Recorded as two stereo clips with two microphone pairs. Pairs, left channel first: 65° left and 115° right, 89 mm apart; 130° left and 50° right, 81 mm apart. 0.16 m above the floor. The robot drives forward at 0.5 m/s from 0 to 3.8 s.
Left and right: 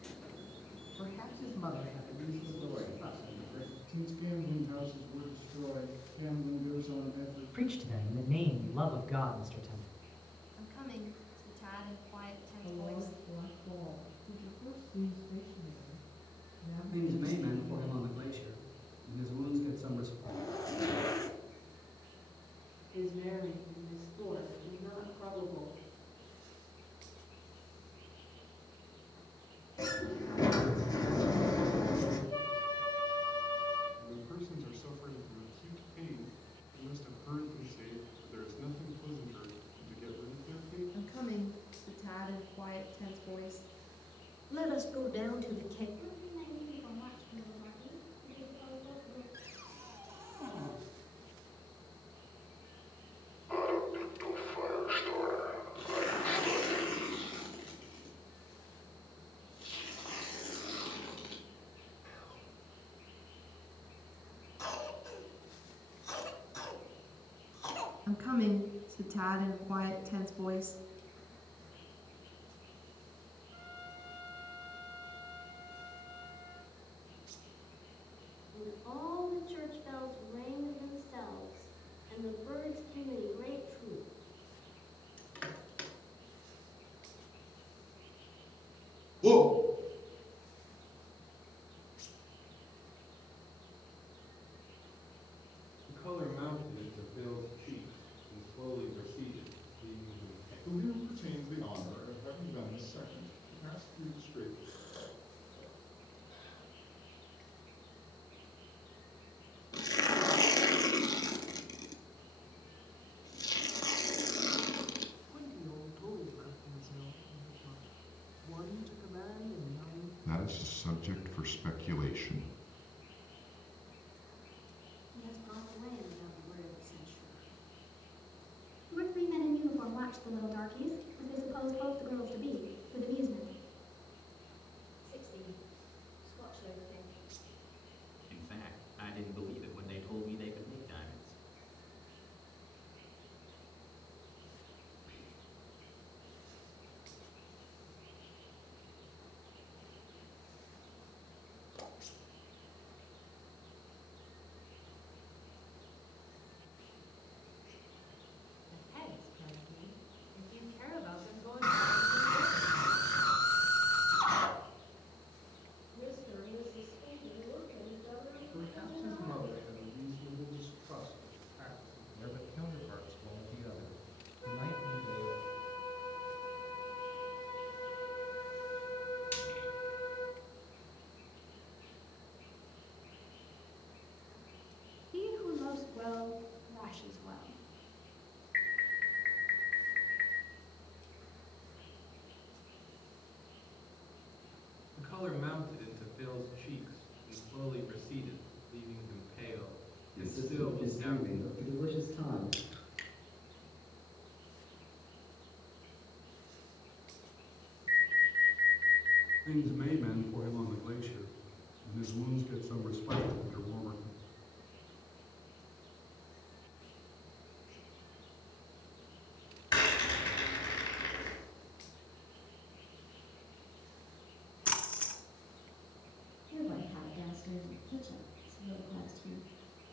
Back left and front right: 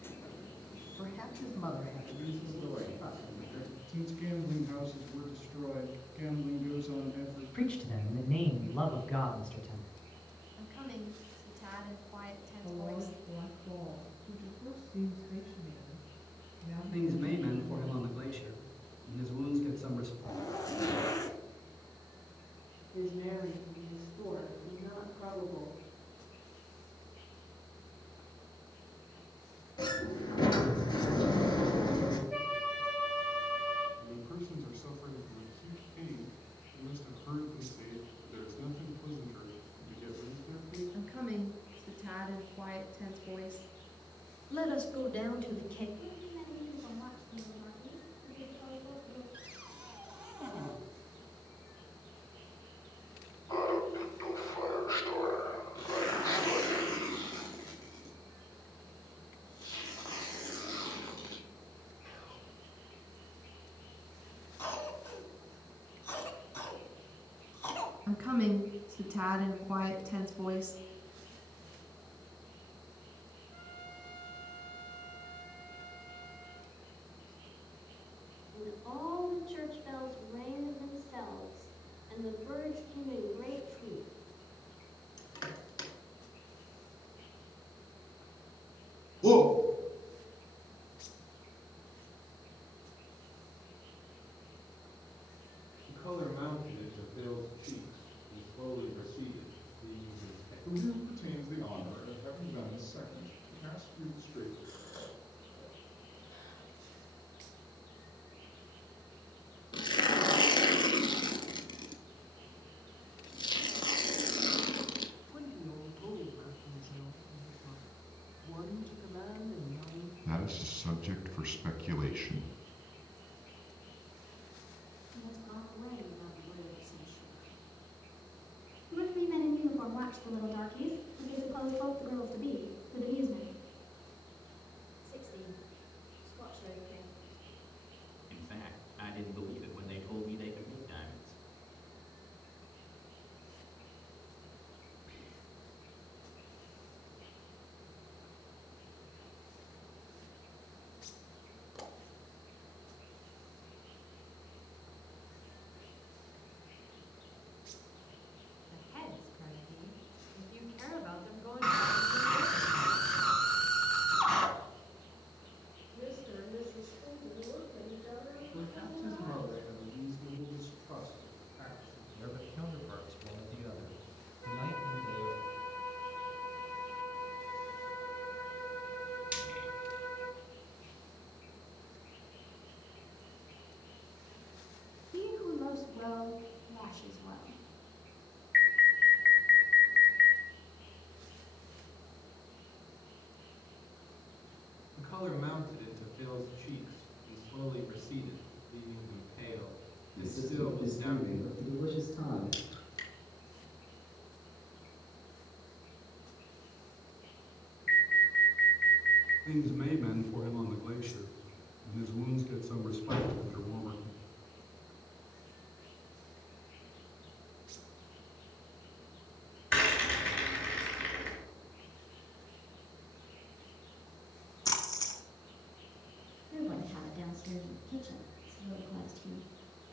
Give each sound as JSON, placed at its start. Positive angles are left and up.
{"t": 1.0, "sound": "a man speaking", "azimuth_deg": 60, "distance_m": 1.1}
{"t": 2.4, "sound": "a man speaking", "azimuth_deg": -165, "distance_m": 2.0}
{"t": 3.9, "sound": "a man speaking", "azimuth_deg": -140, "distance_m": 2.5}
{"t": 7.5, "sound": "a man speaking", "azimuth_deg": 170, "distance_m": 1.1}
{"t": 10.6, "sound": "a woman speaking", "azimuth_deg": 15, "distance_m": 1.2}
{"t": 12.6, "sound": "a woman speaking", "azimuth_deg": 35, "distance_m": 2.5}
{"t": 16.9, "sound": "a man speaking", "azimuth_deg": -150, "distance_m": 2.5}
{"t": 20.2, "sound": "a zipper", "azimuth_deg": 100, "distance_m": 0.7}
{"t": 22.9, "sound": "a woman speaking", "azimuth_deg": 105, "distance_m": 3.5}
{"t": 29.8, "sound": "a sliding door", "azimuth_deg": 110, "distance_m": 1.0}
{"t": 32.3, "sound": "a flute", "azimuth_deg": 35, "distance_m": 2.5}
{"t": 34.0, "sound": "a man speaking", "azimuth_deg": 130, "distance_m": 1.6}
{"t": 40.9, "sound": "a woman speaking", "azimuth_deg": 25, "distance_m": 1.8}
{"t": 44.5, "sound": "a woman speaking", "azimuth_deg": 75, "distance_m": 1.3}
{"t": 46.0, "sound": "a woman speaking", "azimuth_deg": 65, "distance_m": 1.8}
{"t": 49.3, "sound": "a cupboard door", "azimuth_deg": -110, "distance_m": 1.0}
{"t": 53.5, "sound": "laughter", "azimuth_deg": 130, "distance_m": 1.4}
{"t": 55.8, "sound": "tearing paper", "azimuth_deg": 85, "distance_m": 2.0}
{"t": 62.0, "sound": "whispering", "azimuth_deg": 50, "distance_m": 1.1}
{"t": 64.6, "sound": "a cough", "azimuth_deg": 90, "distance_m": 1.3}
{"t": 68.1, "sound": "a woman speaking", "azimuth_deg": -105, "distance_m": 1.5}
{"t": 73.5, "sound": "a trumpet", "azimuth_deg": -170, "distance_m": 3.5}
{"t": 78.5, "sound": "a woman speaking", "azimuth_deg": 55, "distance_m": 1.1}
{"t": 85.2, "sound": "crushing", "azimuth_deg": 135, "distance_m": 1.5}
{"t": 89.2, "sound": "a shout", "azimuth_deg": 150, "distance_m": 1.9}
{"t": 95.9, "sound": "a man speaking", "azimuth_deg": 110, "distance_m": 3.5}
{"t": 100.7, "sound": "a man speaking", "azimuth_deg": 90, "distance_m": 2.5}
{"t": 104.6, "sound": "a gasp", "azimuth_deg": 85, "distance_m": 2.5}
{"t": 109.7, "sound": "tearing paper", "azimuth_deg": 110, "distance_m": 0.6}
{"t": 115.3, "sound": "a woman speaking", "azimuth_deg": 135, "distance_m": 1.0}
{"t": 120.2, "sound": "a man speaking", "azimuth_deg": 25, "distance_m": 1.3}
{"t": 125.1, "sound": "a woman speaking", "azimuth_deg": 140, "distance_m": 2.5}
{"t": 128.9, "sound": "a woman speaking", "azimuth_deg": 85, "distance_m": 2.0}
{"t": 135.0, "sound": "a woman speaking", "azimuth_deg": 70, "distance_m": 2.5}
{"t": 138.3, "sound": "a man speaking", "azimuth_deg": 65, "distance_m": 1.7}
{"t": 145.1, "sound": "whispering", "azimuth_deg": 35, "distance_m": 1.0}
{"t": 151.8, "sound": "a pop", "azimuth_deg": 40, "distance_m": 1.0}
{"t": 158.7, "sound": "a woman speaking", "azimuth_deg": 65, "distance_m": 1.5}
{"t": 161.6, "sound": "a scream", "azimuth_deg": 50, "distance_m": 1.6}
{"t": 165.9, "sound": "a woman speaking", "azimuth_deg": 55, "distance_m": 2.5}
{"t": 168.5, "sound": "a man speaking", "azimuth_deg": 175, "distance_m": 2.0}
{"t": 172.2, "sound": "a man speaking", "azimuth_deg": 40, "distance_m": 1.3}
{"t": 174.4, "sound": "a flute", "azimuth_deg": 75, "distance_m": 1.5}
{"t": 179.3, "sound": "frying", "azimuth_deg": 20, "distance_m": 1.8}
{"t": 185.1, "sound": "a woman speaking", "azimuth_deg": 155, "distance_m": 1.6}
{"t": 188.5, "sound": "an alarm", "azimuth_deg": -170, "distance_m": 0.8}
{"t": 195.0, "sound": "a man speaking", "azimuth_deg": 135, "distance_m": 1.9}
{"t": 200.2, "sound": "a man speaking", "azimuth_deg": 130, "distance_m": 2.0}
{"t": 202.5, "sound": "a crack", "azimuth_deg": 160, "distance_m": 1.1}
{"t": 207.9, "sound": "an alarm", "azimuth_deg": -140, "distance_m": 1.8}
{"t": 209.4, "sound": "a man speaking", "azimuth_deg": 55, "distance_m": 2.0}
{"t": 213.1, "sound": "a door slam", "azimuth_deg": 105, "distance_m": 3.0}
{"t": 219.7, "sound": "a rattle", "azimuth_deg": 55, "distance_m": 3.0}
{"t": 224.7, "sound": "a splash", "azimuth_deg": 135, "distance_m": 1.0}
{"t": 226.5, "sound": "a woman speaking", "azimuth_deg": 45, "distance_m": 3.5}